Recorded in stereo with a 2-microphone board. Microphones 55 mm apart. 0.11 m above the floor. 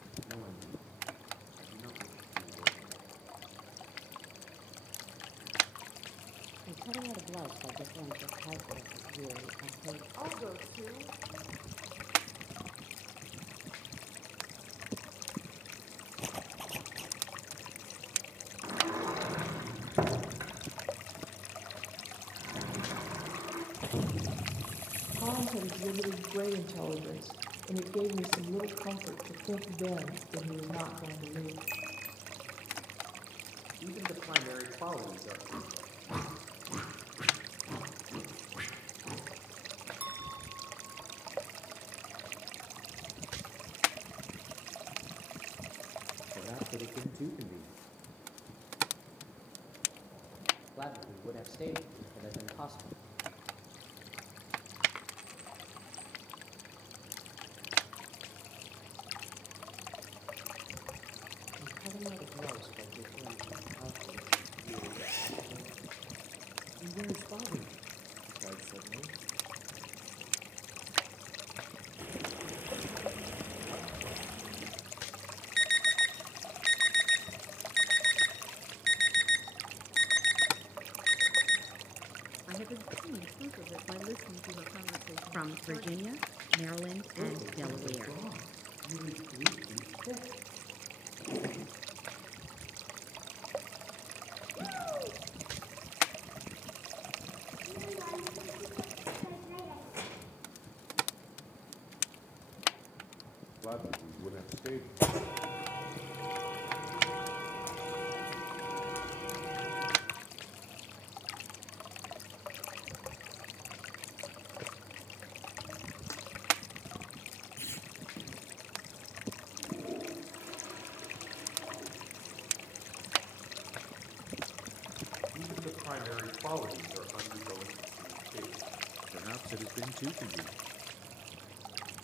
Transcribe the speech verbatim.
I'm cutting out a blouse, so I just wanted to type it really. I'll go too. Hans exhibited great intelligence, and it gave me some little comfort to think then that he was not going to leave. Even the primary qualities of him. Perhaps it had been too convenient. Gladly we would have stayed if it had been possible. Where is Father? Quite suddenly. I have been seeing proof of it by listening to her conversation from Virginia, Maryland, and oh, Delaware. Oh, you read Glad that we wouldn't have stayed. Even the primary qualities are undergoing change. Perhaps it has been too convenient.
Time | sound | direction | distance
0.2 | a man speaking | 55° right (ahead or behind) | 7 m
6.7 | a woman speaking | 25° right (ahead or behind) | 2.5 m
10.2 | a woman speaking | 30° right (ahead or behind) | 4 m
16.2 | a zipper | centre (ahead or behind) | 1.4 m
18.6 | a sliding door | 85° right | 4.5 m
23.8 | an explosion | 40° left (ahead or behind) | 1.4 m
25.2 | a woman speaking | 20° left (ahead or behind) | 5.5 m
31.7 | a chime | 5° right (ahead or behind) | 0.7 m
33.8 | a man speaking | 80° right | 5 m
35.5 | a whoosh | 5° right (ahead or behind) | 6.5 m
40.0 | a clink | 30° right (ahead or behind) | 3.5 m
46.4 | a man speaking | 55° right (ahead or behind) | 2.5 m
50.8 | a man speaking | 10° left (ahead or behind) | 5 m
55.0 | a dropped coin | 15° right (ahead or behind) | 1.1 m
61.6 | a woman speaking | centre (ahead or behind) | 5 m
64.7 | a zipper | 55° left (ahead or behind) | 2.5 m
66.8 | a man speaking | 50° right (ahead or behind) | 3 m
72.0 | breathing | 35° right (ahead or behind) | 2.5 m
75.6 | an alarm | 10° left (ahead or behind) | 1.4 m
82.5 | a woman speaking | 35° right (ahead or behind) | 1.7 m
85.3 | a woman speaking | 5° right (ahead or behind) | 1.1 m
87.2 | a man speaking | 80° right | 7.5 m
91.2 | a drawer | 50° left (ahead or behind) | 0.7 m
94.6 | a shout | 5° left (ahead or behind) | 1.4 m
97.6 | a child speaking | 50° right (ahead or behind) | 6 m
103.6 | a man speaking | 45° left (ahead or behind) | 4.5 m
105.0 | an alarm | 40° left (ahead or behind) | 4 m
110.1 | typing on a keyboard | 50° left (ahead or behind) | 0.5 m
116.1 | a snare drum | 60° left (ahead or behind) | 2 m
117.6 | a squeak | 50° left (ahead or behind) | 1.0 m
119.5 | a toilet flushing | 45° right (ahead or behind) | 4.5 m
125.3 | a man speaking | 40° right (ahead or behind) | 7 m
129.1 | a man speaking | 5° left (ahead or behind) | 1.1 m